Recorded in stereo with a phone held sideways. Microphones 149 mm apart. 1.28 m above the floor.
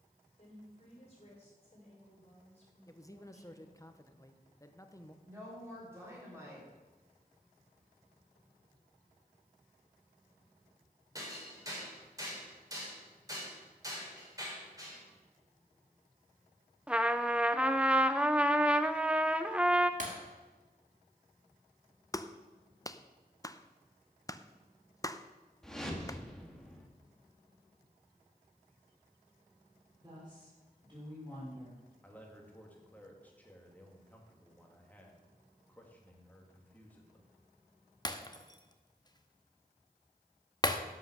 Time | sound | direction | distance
0.4 | a woman speaking | 40° left (ahead or behind) | 5 m
2.9 | a man speaking | 20° left (ahead or behind) | 1.0 m
5.2 | a woman speaking | 15° right (ahead or behind) | 3.5 m
11.2 | hammering | 20° right (ahead or behind) | 3.5 m
16.9 | a trumpet | 5° right (ahead or behind) | 0.6 m
20.0 | breaking glass | 55° right (ahead or behind) | 2.0 m
22.1 | a clap | 20° left (ahead or behind) | 0.5 m
25.6 | a whoosh | 5° left (ahead or behind) | 1.6 m
30.0 | a woman speaking | 30° right (ahead or behind) | 3.5 m
32.0 | a man speaking | 10° left (ahead or behind) | 2 m
38.0 | breaking glass | 25° left (ahead or behind) | 0.8 m